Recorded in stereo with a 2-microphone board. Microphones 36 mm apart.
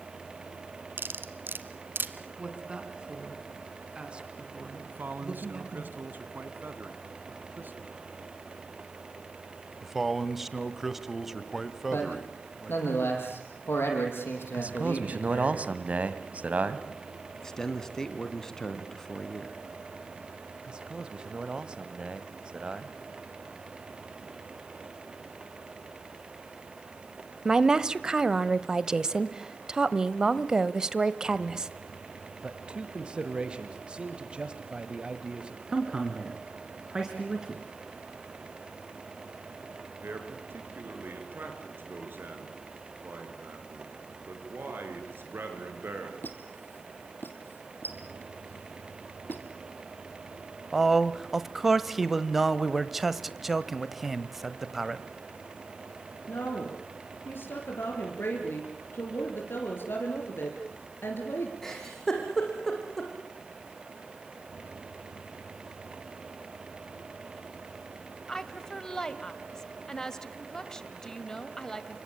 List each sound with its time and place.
1.0 s cutlery clinking: 70° right (ahead or behind), 1.5 m
2.4 s a woman speaking: 30° right (ahead or behind), 3.5 m
4.9 s a man speaking: 60° right (ahead or behind), 1.9 m
9.8 s a man speaking: 10° right (ahead or behind), 1.5 m
11.9 s a man speaking: 80° left, 8.5 m
14.5 s a man speaking: 40° right (ahead or behind), 1.7 m
17.4 s a man speaking: 15° left (ahead or behind), 2 m
20.6 s a man speaking: 25° right (ahead or behind), 1.2 m
27.4 s a woman speaking: 20° right (ahead or behind), 1.0 m
32.4 s a man speaking: 25° right (ahead or behind), 1.3 m
35.7 s a man speaking: 20° right (ahead or behind), 2.5 m
40.0 s a man speaking: 70° right (ahead or behind), 5 m
46.2 s a squeak: 55° left (ahead or behind), 2.5 m
50.7 s a man speaking: 5° right (ahead or behind), 1.1 m
56.3 s a woman speaking: 75° left (ahead or behind), 4.5 m
61.6 s a giggle: 15° left (ahead or behind), 5.5 m
68.3 s a woman speaking: 15° left (ahead or behind), 1.5 m